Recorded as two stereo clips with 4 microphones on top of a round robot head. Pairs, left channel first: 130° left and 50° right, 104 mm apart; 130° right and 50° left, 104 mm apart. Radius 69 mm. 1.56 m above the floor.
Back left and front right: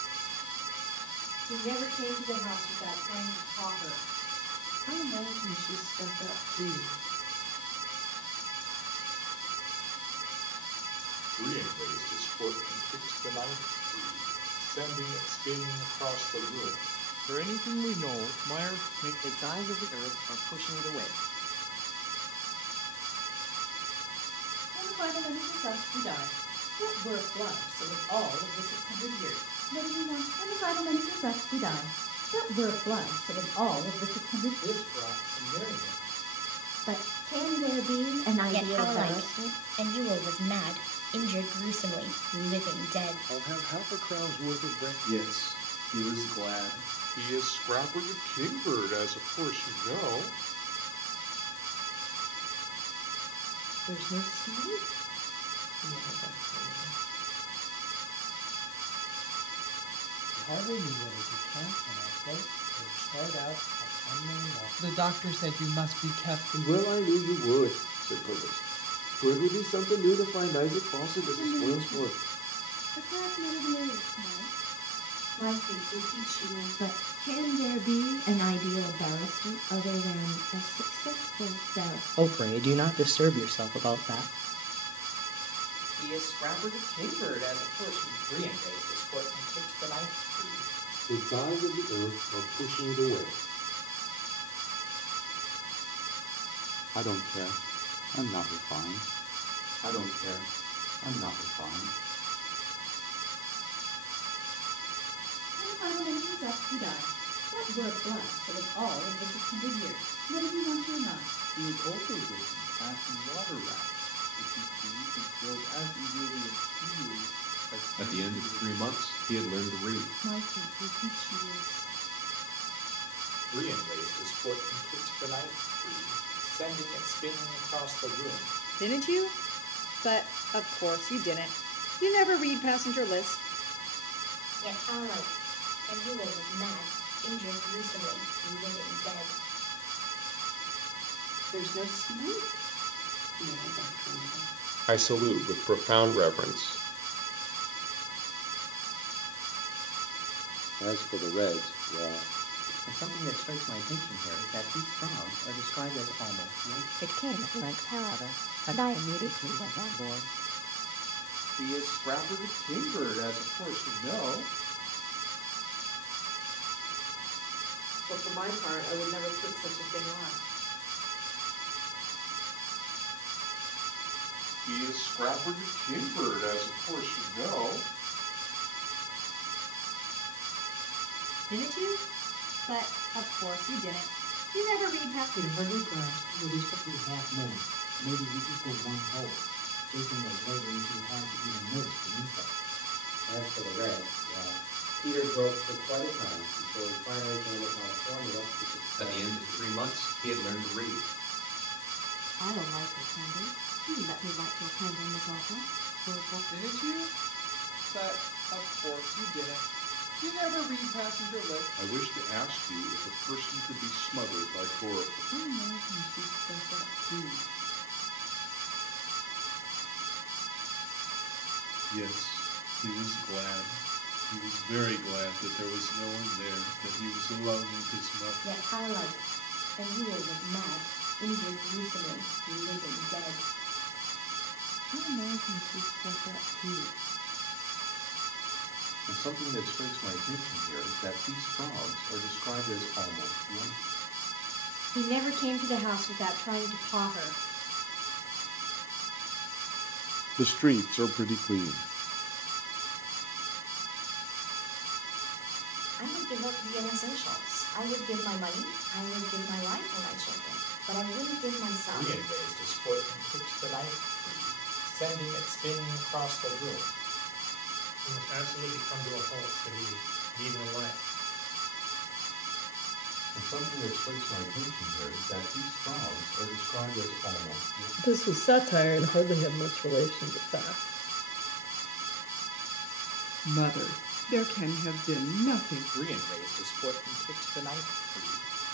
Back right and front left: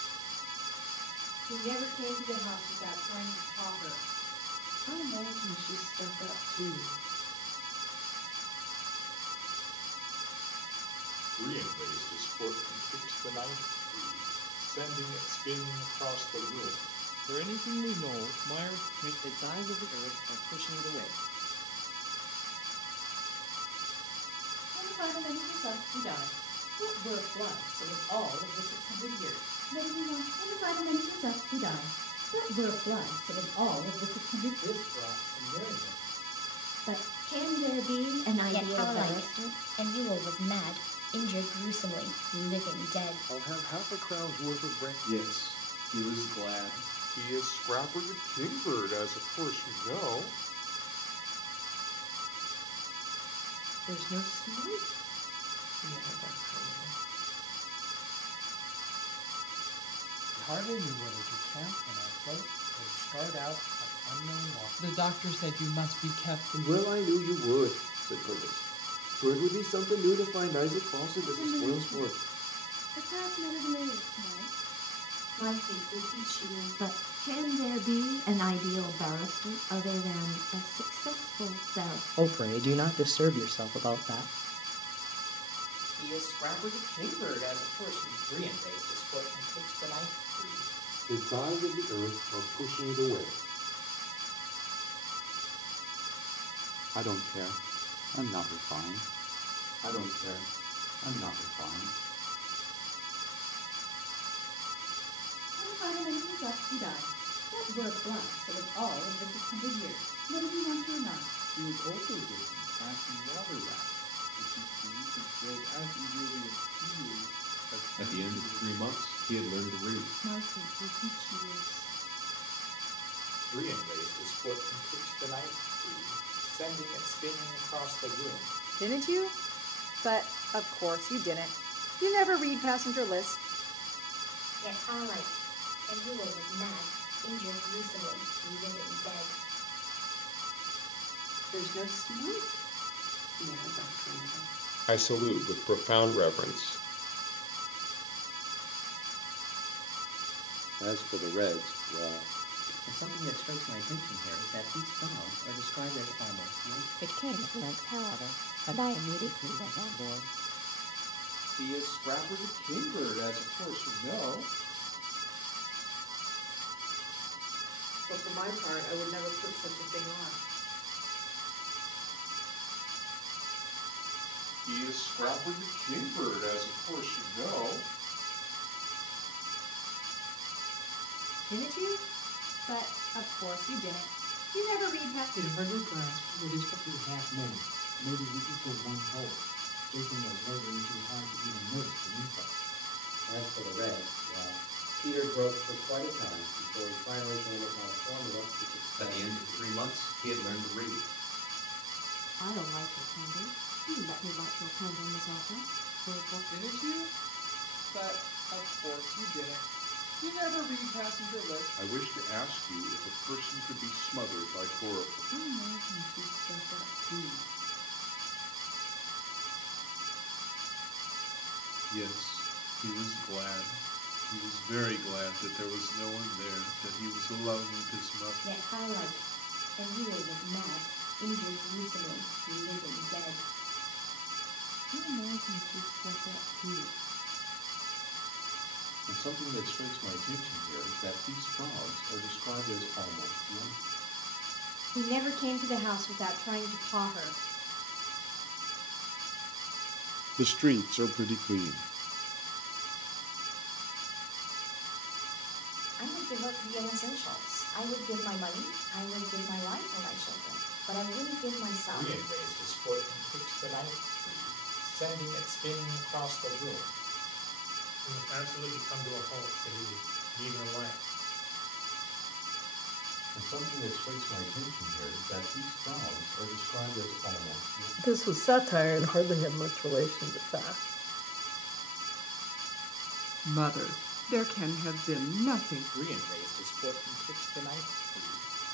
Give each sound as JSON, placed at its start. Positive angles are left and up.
{"t": 1.5, "sound": "a woman speaking", "azimuth_deg": 45, "distance_m": 5.0}
{"t": 4.9, "sound": "a woman speaking", "azimuth_deg": 0, "distance_m": 8.0}
{"t": 11.4, "sound": "a man speaking", "azimuth_deg": 0, "distance_m": 4.0}
{"t": 17.3, "sound": "a man speaking", "azimuth_deg": 25, "distance_m": 1.3}
{"t": 19.2, "sound": "a man speaking", "azimuth_deg": 30, "distance_m": 1.5}
{"t": 24.8, "sound": "a woman speaking", "azimuth_deg": 0, "distance_m": 5.0}
{"t": 30.4, "sound": "a woman speaking", "azimuth_deg": 50, "distance_m": 2.0}
{"t": 34.6, "sound": "a man speaking", "azimuth_deg": 40, "distance_m": 5.0}
{"t": 36.9, "sound": "a woman speaking", "azimuth_deg": 10, "distance_m": 2.0}
{"t": 38.5, "sound": "a woman speaking", "azimuth_deg": -80, "distance_m": 1.8}
{"t": 43.3, "sound": "a man speaking", "azimuth_deg": -55, "distance_m": 1.2}
{"t": 45.0, "sound": "a man speaking", "azimuth_deg": 5, "distance_m": 3.5}
{"t": 47.2, "sound": "a man speaking", "azimuth_deg": -65, "distance_m": 1.3}
{"t": 53.9, "sound": "a woman speaking", "azimuth_deg": 95, "distance_m": 2.0}
{"t": 60.4, "sound": "a man speaking", "azimuth_deg": 115, "distance_m": 1.5}
{"t": 64.8, "sound": "a woman speaking", "azimuth_deg": -95, "distance_m": 1.1}
{"t": 66.5, "sound": "a man speaking", "azimuth_deg": 90, "distance_m": 1.2}
{"t": 71.2, "sound": "a woman speaking", "azimuth_deg": 110, "distance_m": 3.0}
{"t": 75.4, "sound": "a woman speaking", "azimuth_deg": 75, "distance_m": 5.0}
{"t": 76.8, "sound": "a woman speaking", "azimuth_deg": 115, "distance_m": 1.7}
{"t": 82.2, "sound": "a man speaking", "azimuth_deg": -5, "distance_m": 0.9}
{"t": 86.0, "sound": "a man speaking", "azimuth_deg": -70, "distance_m": 3.0}
{"t": 88.3, "sound": "a man speaking", "azimuth_deg": 30, "distance_m": 8.0}
{"t": 91.1, "sound": "a man speaking", "azimuth_deg": 105, "distance_m": 5.0}
{"t": 97.0, "sound": "a man speaking", "azimuth_deg": 90, "distance_m": 1.0}
{"t": 99.8, "sound": "a man speaking", "azimuth_deg": -5, "distance_m": 4.0}
{"t": 105.6, "sound": "a woman speaking", "azimuth_deg": -35, "distance_m": 3.5}
{"t": 111.6, "sound": "a man speaking", "azimuth_deg": 45, "distance_m": 2.5}
{"t": 118.0, "sound": "a man speaking", "azimuth_deg": 40, "distance_m": 1.7}
{"t": 120.2, "sound": "a woman speaking", "azimuth_deg": -5, "distance_m": 1.4}
{"t": 123.5, "sound": "a man speaking", "azimuth_deg": -20, "distance_m": 6.5}
{"t": 128.8, "sound": "a woman speaking", "azimuth_deg": 115, "distance_m": 0.7}
{"t": 134.6, "sound": "a woman speaking", "azimuth_deg": -15, "distance_m": 8.5}
{"t": 141.5, "sound": "a woman speaking", "azimuth_deg": -45, "distance_m": 4.0}
{"t": 144.9, "sound": "a man speaking", "azimuth_deg": -95, "distance_m": 0.8}
{"t": 150.8, "sound": "a man speaking", "azimuth_deg": 85, "distance_m": 0.8}
{"t": 152.9, "sound": "a man speaking", "azimuth_deg": 60, "distance_m": 1.6}
{"t": 157.0, "sound": "a woman speaking", "azimuth_deg": 15, "distance_m": 0.6}
{"t": 161.6, "sound": "a man speaking", "azimuth_deg": 20, "distance_m": 2.5}
{"t": 168.1, "sound": "a woman speaking", "azimuth_deg": 50, "distance_m": 6.0}
{"t": 174.7, "sound": "a man speaking", "azimuth_deg": 30, "distance_m": 9.0}
{"t": 181.5, "sound": "a woman speaking", "azimuth_deg": -85, "distance_m": 2.0}
{"t": 185.3, "sound": "a woman speaking", "azimuth_deg": 80, "distance_m": 3.0}
{"t": 186.8, "sound": "a man speaking", "azimuth_deg": -5, "distance_m": 5.0}
{"t": 193.3, "sound": "a man speaking", "azimuth_deg": 20, "distance_m": 9.0}
{"t": 199.0, "sound": "a man speaking", "azimuth_deg": 45, "distance_m": 6.0}
{"t": 202.4, "sound": "a woman speaking", "azimuth_deg": -85, "distance_m": 2.0}
{"t": 206.5, "sound": "a woman speaking", "azimuth_deg": -5, "distance_m": 3.5}
{"t": 211.8, "sound": "a man speaking", "azimuth_deg": -25, "distance_m": 3.5}
{"t": 215.3, "sound": "a woman speaking", "azimuth_deg": 55, "distance_m": 2.5}
{"t": 221.9, "sound": "a man speaking", "azimuth_deg": -35, "distance_m": 1.9}
{"t": 228.4, "sound": "a woman speaking", "azimuth_deg": 15, "distance_m": 3.0}
{"t": 234.9, "sound": "a woman speaking", "azimuth_deg": 30, "distance_m": 2.0}
{"t": 239.1, "sound": "a man speaking", "azimuth_deg": 20, "distance_m": 3.5}
{"t": 244.9, "sound": "a woman speaking", "azimuth_deg": -5, "distance_m": 2.5}
{"t": 250.4, "sound": "a man speaking", "azimuth_deg": 60, "distance_m": 0.6}
{"t": 256.0, "sound": "a woman speaking", "azimuth_deg": -65, "distance_m": 4.0}
{"t": 261.9, "sound": "a man speaking", "azimuth_deg": 30, "distance_m": 9.5}
{"t": 268.0, "sound": "a man speaking", "azimuth_deg": -65, "distance_m": 4.0}
{"t": 273.3, "sound": "a man speaking", "azimuth_deg": 25, "distance_m": 7.5}
{"t": 278.0, "sound": "a woman speaking", "azimuth_deg": 130, "distance_m": 0.7}
{"t": 283.4, "sound": "a woman speaking", "azimuth_deg": 130, "distance_m": 1.1}
{"t": 285.9, "sound": "a man speaking", "azimuth_deg": 40, "distance_m": 1.7}